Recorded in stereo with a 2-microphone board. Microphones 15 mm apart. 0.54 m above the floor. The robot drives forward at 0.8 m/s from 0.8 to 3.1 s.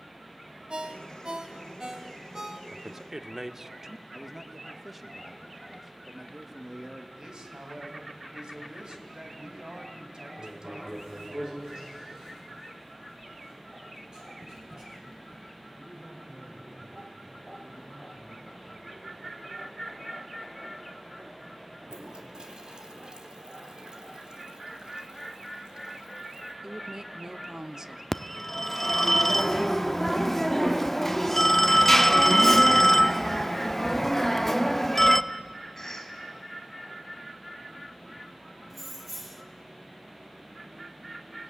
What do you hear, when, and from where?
0.7 s a ringtone: 80° right, 1.0 m; by 2.6 s 30° right (ahead or behind), 1.9 m
2.7 s a man speaking: 25° right (ahead or behind), 0.7 m; by 4.0 s 20° right (ahead or behind), 0.9 m
4.1 s a man speaking: 10° right (ahead or behind), 1.3 m
7.2 s a man speaking: 55° right (ahead or behind), 3 m
10.3 s writing: 60° right (ahead or behind), 7 m
15.8 s a man speaking: 70° right (ahead or behind), 7.5 m
21.8 s a toilet flushing: 55° right (ahead or behind), 2.5 m
26.6 s a woman speaking: 35° right (ahead or behind), 0.9 m
28.1 s a phone ringing: 20° left (ahead or behind), 0.6 m
35.8 s a cough: 30° left (ahead or behind), 4.5 m
38.7 s keys jangling: 5° right (ahead or behind), 1.5 m